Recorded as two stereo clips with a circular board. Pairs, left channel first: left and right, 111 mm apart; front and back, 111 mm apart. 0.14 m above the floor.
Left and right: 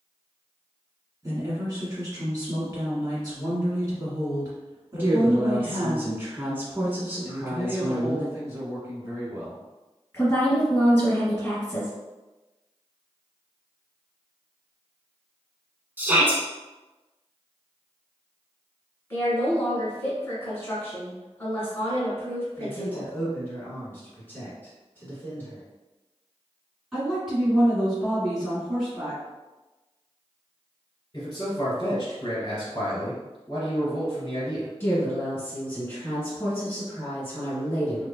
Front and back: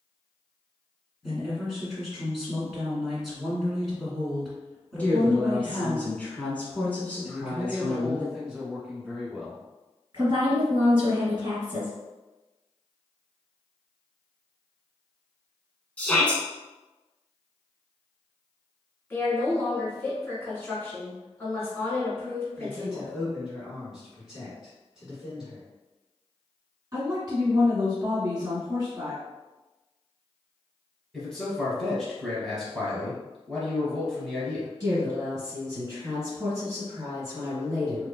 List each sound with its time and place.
1.2 s a woman speaking: 90° right, 1.5 m
5.0 s a woman speaking: 55° right, 1.2 m
7.2 s a man speaking: 105° right, 1.5 m
10.1 s a woman speaking: 150° left, 1.9 m
16.0 s a shout: 55° right, 1.1 m
19.1 s a woman speaking: 50° left, 1.2 m
22.6 s a man speaking: 105° left, 1.4 m
26.9 s a woman speaking: 175° right, 1.8 m
31.1 s a man speaking: 80° left, 1.3 m
34.8 s a woman speaking: 150° left, 1.9 m